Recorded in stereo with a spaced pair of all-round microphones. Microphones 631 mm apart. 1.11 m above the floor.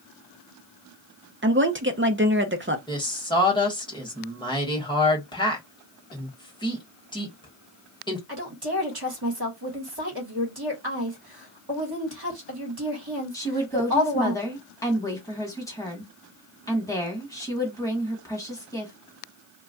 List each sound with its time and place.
1.4 s a woman speaking: 20° right (ahead or behind), 0.5 m
2.9 s a woman speaking: 5° left (ahead or behind), 1.2 m
8.3 s a woman speaking: 35° right (ahead or behind), 1.1 m
13.3 s a woman speaking: 5° left (ahead or behind), 1.3 m